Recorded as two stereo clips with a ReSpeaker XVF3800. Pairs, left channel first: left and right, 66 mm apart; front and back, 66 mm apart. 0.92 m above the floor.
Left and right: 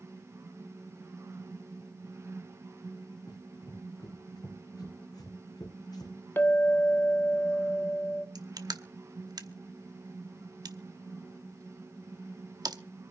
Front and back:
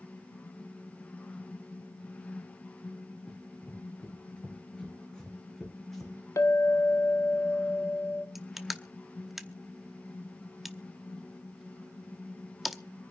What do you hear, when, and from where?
3.3 s running footsteps: 60° left, 4 m; by 6.2 s 85° left, 2.5 m
6.4 s a clink: 35° left, 1.0 m
8.3 s crushing: 95° right, 0.8 m